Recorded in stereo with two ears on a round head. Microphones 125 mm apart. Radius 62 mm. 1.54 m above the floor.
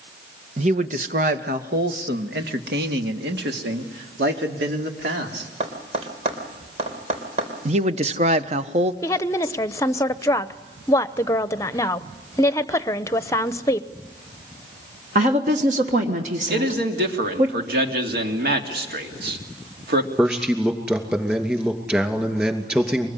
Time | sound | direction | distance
0.6 | a man speaking | 50° right (ahead or behind) | 1.0 m
5.6 | tapping | 45° right (ahead or behind) | 3.5 m
7.7 | a man speaking | 45° right (ahead or behind) | 1.0 m
9.0 | a woman speaking | 20° left (ahead or behind) | 0.7 m
15.2 | a woman speaking | 55° right (ahead or behind) | 1.6 m
16.5 | a man speaking | 70° right (ahead or behind) | 2.5 m
20.2 | a man speaking | 10° right (ahead or behind) | 2.5 m